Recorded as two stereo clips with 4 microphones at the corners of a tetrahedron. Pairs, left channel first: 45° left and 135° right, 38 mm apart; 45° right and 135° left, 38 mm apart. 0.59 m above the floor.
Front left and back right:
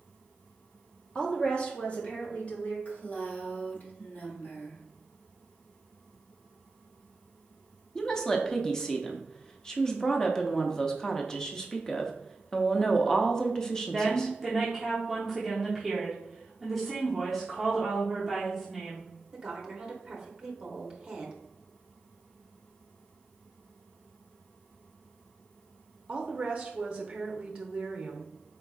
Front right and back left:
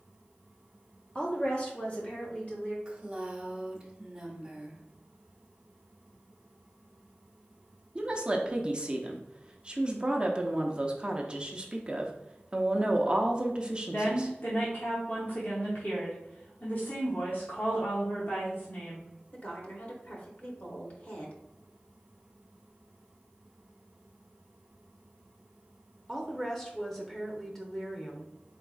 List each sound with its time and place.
1.1 s a woman speaking: 10° right, 0.9 m; by 2.8 s 5° left, 1.5 m
2.9 s a woman speaking: 65° left, 1.2 m
8.0 s a woman speaking: 100° left, 0.6 m
13.9 s a woman speaking: 45° right, 1.1 m
19.3 s a woman speaking: 65° right, 1.0 m
26.1 s a woman speaking: 100° right, 0.6 m